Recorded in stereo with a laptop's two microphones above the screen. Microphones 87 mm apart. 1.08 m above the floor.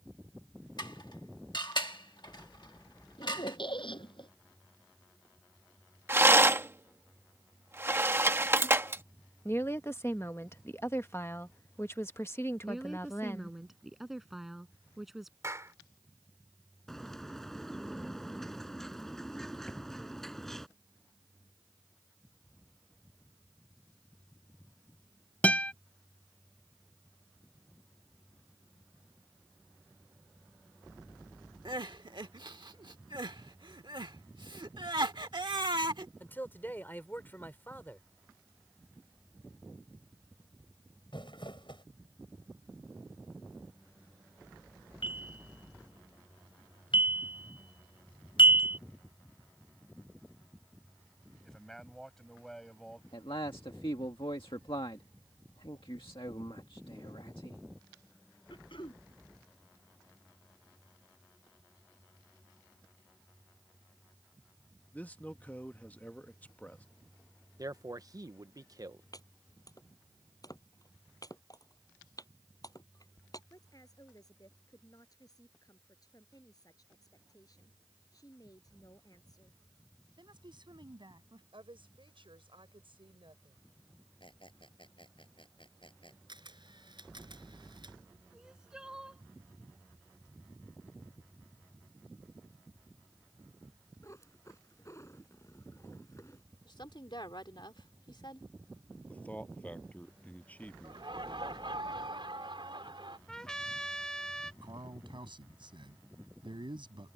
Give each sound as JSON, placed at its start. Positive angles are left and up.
{"t": 0.8, "sound": "dishes clattering", "side_deg": 60}
{"t": 3.2, "sound": "a squeak", "side_deg": 70}
{"t": 6.1, "sound": "a rattle", "side_deg": -30}
{"t": 9.4, "sound": "a woman speaking", "side_deg": 30}
{"t": 12.6, "sound": "a woman speaking", "side_deg": 0}
{"t": 15.4, "sound": "a clap", "side_deg": -35}
{"t": 16.9, "sound": "a bird", "side_deg": 5}
{"t": 19.7, "sound": "a thud", "side_deg": 15}
{"t": 25.4, "sound": "a guitar", "side_deg": 15}
{"t": 31.6, "sound": "crying", "side_deg": -60}
{"t": 36.2, "sound": "a man speaking", "side_deg": 20}
{"t": 41.1, "sound": "crumpling", "side_deg": 70}
{"t": 45.0, "sound": "a bell", "side_deg": 80}
{"t": 51.5, "sound": "a man speaking", "side_deg": 5}
{"t": 53.1, "sound": "a man speaking", "side_deg": 80}
{"t": 58.5, "sound": "throat clearing", "side_deg": 70}
{"t": 64.9, "sound": "a man speaking", "side_deg": 20}
{"t": 67.6, "sound": "a man speaking", "side_deg": -45}
{"t": 69.1, "sound": "chopping", "side_deg": 45}
{"t": 73.5, "sound": "a woman speaking", "side_deg": 45}
{"t": 80.2, "sound": "a woman speaking", "side_deg": -60}
{"t": 81.5, "sound": "a woman speaking", "side_deg": -80}
{"t": 84.2, "sound": "a squeak", "side_deg": 70}
{"t": 86.3, "sound": "a camera shutter", "side_deg": -65}
{"t": 88.3, "sound": "crying", "side_deg": -10}
{"t": 94.0, "sound": "a cat meowing", "side_deg": 35}
{"t": 96.7, "sound": "a woman speaking", "side_deg": 65}
{"t": 99.1, "sound": "a man speaking", "side_deg": 15}
{"t": 100.8, "sound": "laughter", "side_deg": -70}
{"t": 103.3, "sound": "a trumpet", "side_deg": 10}
{"t": 104.6, "sound": "a man speaking", "side_deg": -65}